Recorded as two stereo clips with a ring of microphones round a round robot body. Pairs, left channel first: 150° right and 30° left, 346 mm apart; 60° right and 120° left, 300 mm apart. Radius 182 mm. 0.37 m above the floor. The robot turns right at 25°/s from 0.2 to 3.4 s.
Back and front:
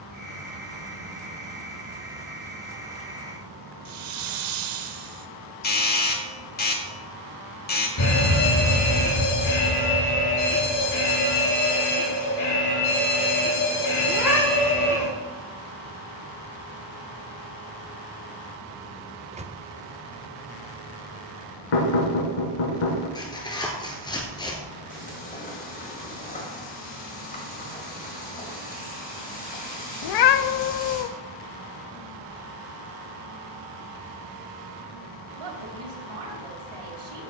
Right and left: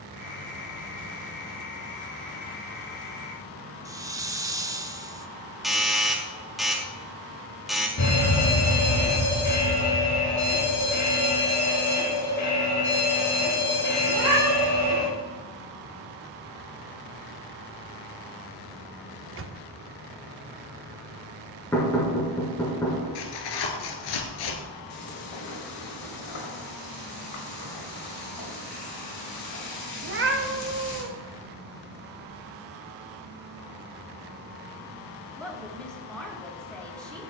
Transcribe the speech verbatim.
What would Miss Margaret say? She'd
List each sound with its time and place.
3.9 s a hiss: 40° left, 1.0 m
5.6 s a doorbell: 150° right, 1.9 m
8.0 s an alarm: 105° right, 4 m
14.1 s a cat meowing: 120° left, 3.5 m
19.1 s a microwave: 95° left, 0.7 m
21.7 s knocking: 145° right, 3.5 m
23.1 s tearing paper: 70° right, 1.7 m
24.9 s frying: 80° right, 5.5 m
30.0 s a cat meowing: 175° left, 0.6 m
35.3 s a woman speaking: 25° left, 5 m